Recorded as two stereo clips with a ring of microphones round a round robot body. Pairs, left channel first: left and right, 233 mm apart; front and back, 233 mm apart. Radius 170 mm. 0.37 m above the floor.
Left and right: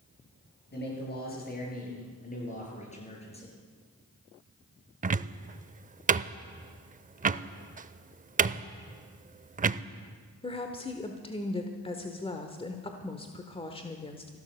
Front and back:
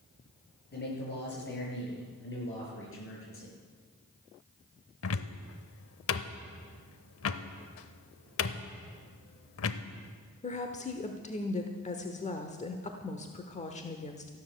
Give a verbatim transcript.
They make the laws as they are needed, a new law for each emergency. Perhaps he obtained it as his last and utmost precaution against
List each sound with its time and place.
0.7 s a man speaking: 45° left, 7 m; by 3.5 s 25° left, 6 m
5.0 s a cupboard door: 30° right, 0.6 m
10.4 s a woman speaking: 40° left, 1.2 m